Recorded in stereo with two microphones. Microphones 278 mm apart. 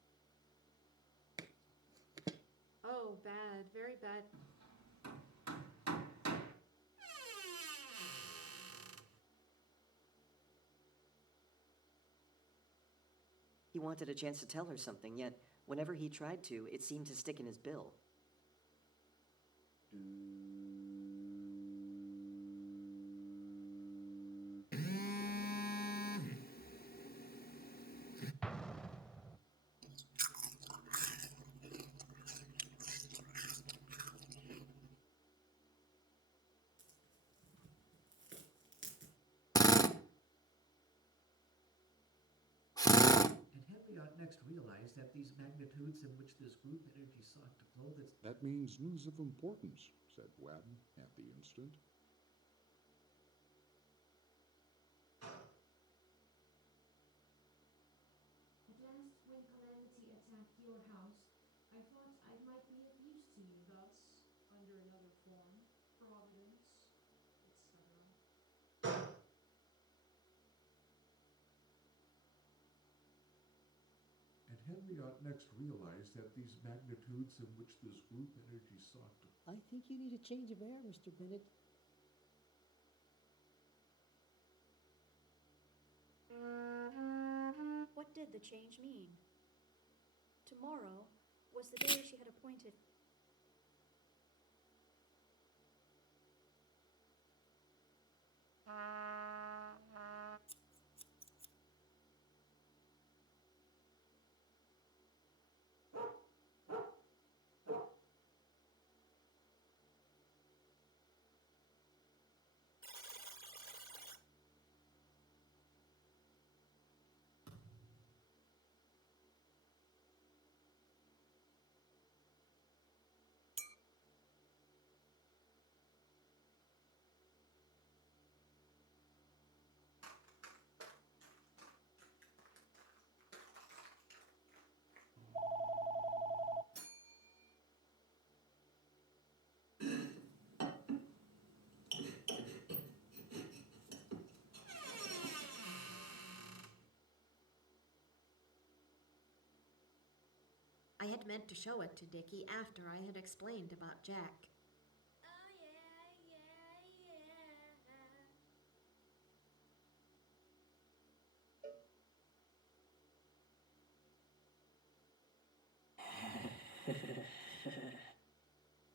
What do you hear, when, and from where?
1.4 s footsteps: 15° right (ahead or behind), 0.6 m
2.8 s a woman speaking: 50° right (ahead or behind), 1.5 m
4.3 s hammering: 80° right, 2.5 m
7.0 s a squeak: 55° right (ahead or behind), 0.9 m
13.7 s a man speaking: 5° right (ahead or behind), 0.9 m
19.9 s singing: 30° right (ahead or behind), 9 m
24.7 s a phone buzzing: 35° left (ahead or behind), 0.7 m
28.4 s an explosion: 5° left (ahead or behind), 0.5 m
29.8 s chewing: 30° right (ahead or behind), 0.6 m
36.8 s tearing paper: 45° right (ahead or behind), 5 m
39.5 s a drill: 15° left (ahead or behind), 1.1 m
43.5 s a man speaking: 70° right (ahead or behind), 4 m
48.2 s a man speaking: 20° right (ahead or behind), 0.7 m
55.2 s a gunshot: 65° right (ahead or behind), 4 m
58.7 s a woman speaking: 60° right (ahead or behind), 5 m
63.6 s a woman speaking: 55° right (ahead or behind), 7 m
68.8 s a gunshot: 45° right (ahead or behind), 3.5 m
74.5 s a man speaking: 10° left (ahead or behind), 4.5 m
79.5 s a man speaking: 20° left (ahead or behind), 0.8 m
86.3 s a flute: 60° right (ahead or behind), 0.5 m
88.0 s a woman speaking: 30° right (ahead or behind), 1.5 m
91.8 s chopping: 20° left (ahead or behind), 0.7 m
98.7 s a trumpet: 60° right (ahead or behind), 0.6 m
100.5 s scissors: 20° left (ahead or behind), 0.9 m
105.9 s a dog barking: 65° right (ahead or behind), 4 m
112.8 s a buzzer: 35° left (ahead or behind), 1.4 m
117.5 s a thud: 75° right (ahead or behind), 6.5 m
123.6 s a clink: 25° right (ahead or behind), 0.5 m
130.0 s running footsteps: 60° right (ahead or behind), 7 m; by 135.1 s 30° right (ahead or behind), 8.5 m
135.2 s a phone ringing: 25° right (ahead or behind), 0.5 m
136.7 s a bell: 25° right (ahead or behind), 10 m
139.8 s chopping: 70° right (ahead or behind), 3.5 m
144.6 s a squeak: 65° right (ahead or behind), 2.5 m
151.0 s a woman speaking: 50° left (ahead or behind), 1.2 m
155.2 s singing: 45° right (ahead or behind), 2 m
161.6 s a cowbell: 30° right (ahead or behind), 1.8 m
166.0 s laughter: 30° left (ahead or behind), 0.9 m